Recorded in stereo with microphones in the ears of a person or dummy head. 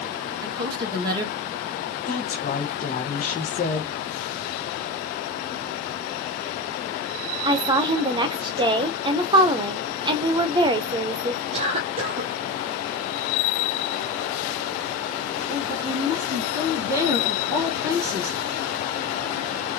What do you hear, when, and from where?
0.4 s a woman speaking: 20° right (ahead or behind), 1.0 m
2.1 s a woman speaking: 45° left (ahead or behind), 0.9 m
7.5 s a woman speaking: 25° right (ahead or behind), 0.8 m
11.5 s a cough: 25° right (ahead or behind), 0.8 m
15.5 s a woman speaking: 15° right (ahead or behind), 1.1 m